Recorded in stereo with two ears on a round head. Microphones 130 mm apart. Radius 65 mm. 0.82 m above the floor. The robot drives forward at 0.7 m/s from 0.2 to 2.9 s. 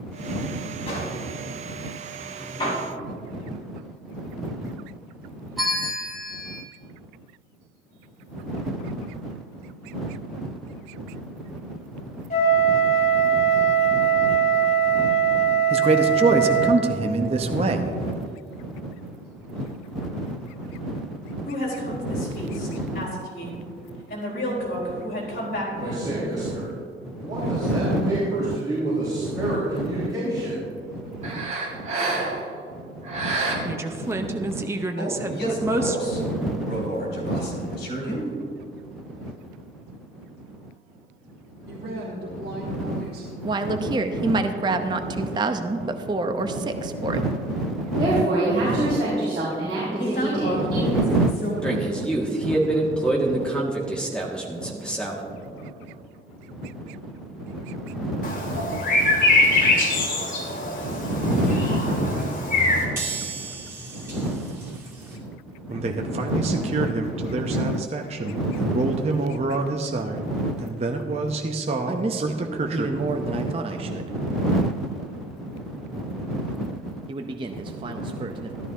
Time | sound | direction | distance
0.9 | a drawer | 45° left (ahead or behind) | 3.5 m
5.6 | a bell | centre (ahead or behind) | 2 m
12.3 | a flute | 55° left (ahead or behind) | 2.0 m
15.7 | a man speaking | 45° right (ahead or behind) | 0.8 m
21.4 | a woman speaking | 65° left (ahead or behind) | 4 m
25.8 | a man speaking | 30° right (ahead or behind) | 4 m
31.2 | breathing | 50° right (ahead or behind) | 2 m
33.6 | a woman speaking | 20° right (ahead or behind) | 0.7 m
35.0 | a man speaking | 80° left | 4 m
41.7 | a woman speaking | 75° right (ahead or behind) | 2.0 m
43.4 | a woman speaking | 30° right (ahead or behind) | 0.7 m
48.0 | a woman speaking | 35° right (ahead or behind) | 4.5 m
50.0 | a woman speaking | 75° left (ahead or behind) | 2.5 m
51.6 | a man speaking | 5° left (ahead or behind) | 1.7 m
58.2 | a bird | 60° left (ahead or behind) | 1.7 m
63.0 | a chime | 20° right (ahead or behind) | 2 m
65.7 | a man speaking | 45° right (ahead or behind) | 0.6 m
71.9 | a man speaking | 40° right (ahead or behind) | 0.6 m
77.1 | a man speaking | 35° right (ahead or behind) | 0.5 m